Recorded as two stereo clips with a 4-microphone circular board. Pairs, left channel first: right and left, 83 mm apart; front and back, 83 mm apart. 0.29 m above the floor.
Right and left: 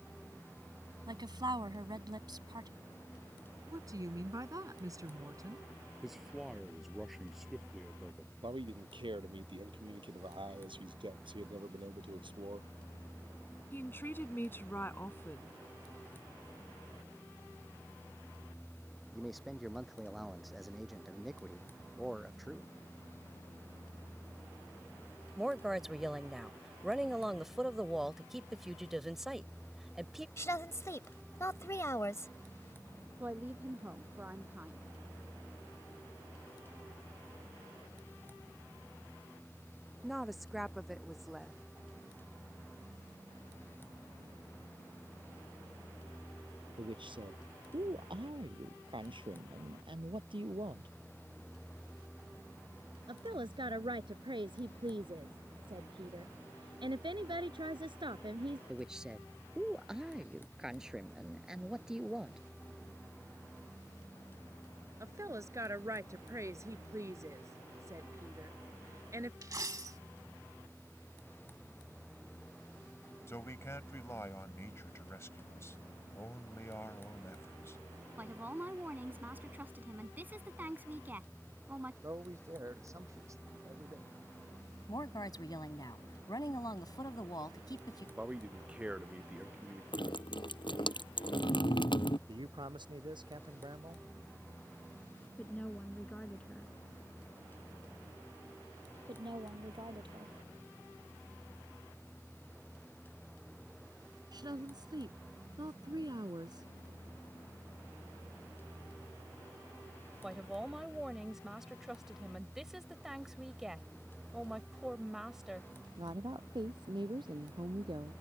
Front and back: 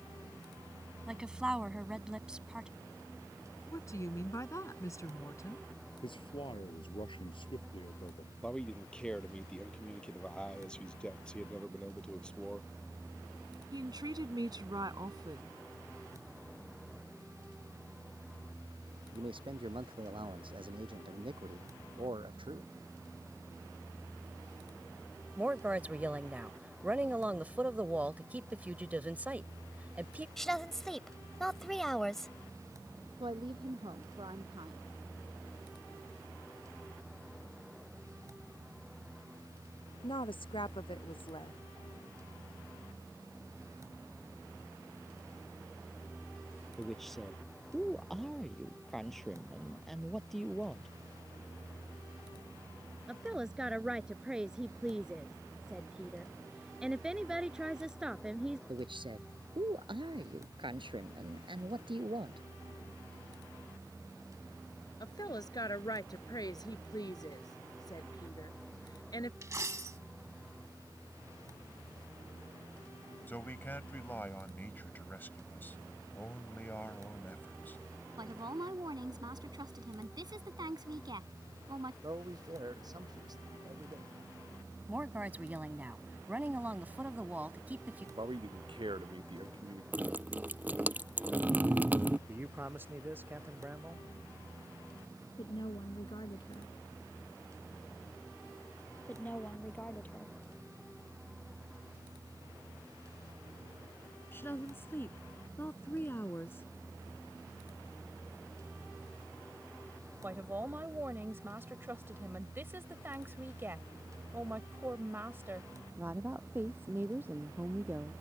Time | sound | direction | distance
1.1 | a woman speaking | 100° left | ?
3.7 | a woman speaking | 50° left | ?
6.0 | a man speaking | 5° left | ?
8.4 | a man speaking | 80° left | ?
13.7 | a woman speaking | 150° right | ?
19.1 | a man speaking | straight behind | ?
25.4 | a woman speaking | 165° left | ?
30.4 | a woman speaking | 80° right | ?
33.2 | a woman speaking | 160° left | ?
40.0 | a woman speaking | straight ahead | ?
46.8 | a man speaking | 90° left | ?
53.1 | a woman speaking | 100° left | ?
58.7 | a man speaking | 175° left | ?
65.0 | a woman speaking | 40° left | ?
69.4 | a dropped coin | 130° left | ?
73.3 | a man speaking | 55° right | ?
78.2 | a woman speaking | 155° left | ?
82.0 | a man speaking | 140° left | ?
84.9 | a woman speaking | 110° right | ?
88.2 | a man speaking | 165° left | ?
89.9 | dripping | 110° right | ?
92.3 | a man speaking | 115° left | ?
95.4 | a woman speaking | 15° right | ?
99.1 | a woman speaking | 70° left | ?
104.3 | a woman speaking | 65° left | ?
110.2 | a woman speaking | 170° left | ?
116.0 | a woman speaking | 115° left | ?